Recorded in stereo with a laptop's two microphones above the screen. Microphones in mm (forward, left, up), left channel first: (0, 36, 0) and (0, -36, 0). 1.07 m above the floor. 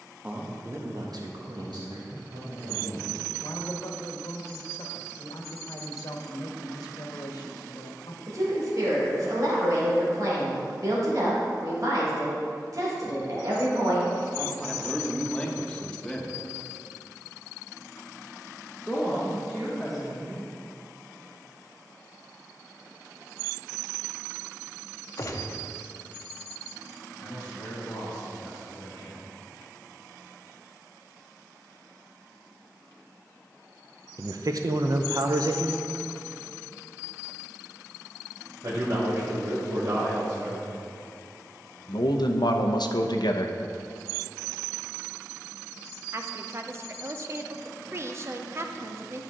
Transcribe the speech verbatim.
아 bener bener masuk akal kalau seperti itu. Heeh. While the public voting suffers, the Occupy themselves are making these revelations more The two comfortable. conspirators elaborated their plan, built it up, revised it, tested it at every point, and I've learned new language since then. Go on to your testimony. I must have very lost in that situation. Can you fix me one of them powders, Icky? I do not wish to live or die elsewhere. Mold and model must go together. Astrid tried this for illustrated book with Free showing half tons of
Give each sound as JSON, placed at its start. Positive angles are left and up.
{"t": 0.2, "sound": "a man speaking", "side_deg": -15, "distance_m": 1.3}
{"t": 3.4, "sound": "a man speaking", "side_deg": 60, "distance_m": 1.2}
{"t": 8.3, "sound": "a woman speaking", "side_deg": -50, "distance_m": 1.8}
{"t": 14.6, "sound": "a man speaking", "side_deg": 15, "distance_m": 1.2}
{"t": 18.9, "sound": "a woman speaking", "side_deg": 0, "distance_m": 0.8}
{"t": 25.2, "sound": "a gunshot", "side_deg": 45, "distance_m": 0.6}
{"t": 27.2, "sound": "a man speaking", "side_deg": 40, "distance_m": 2.5}
{"t": 34.2, "sound": "a man speaking", "side_deg": -55, "distance_m": 0.6}
{"t": 38.6, "sound": "a man speaking", "side_deg": -55, "distance_m": 1.2}
{"t": 41.9, "sound": "a man speaking", "side_deg": 75, "distance_m": 0.6}
{"t": 46.1, "sound": "a woman speaking", "side_deg": -35, "distance_m": 0.5}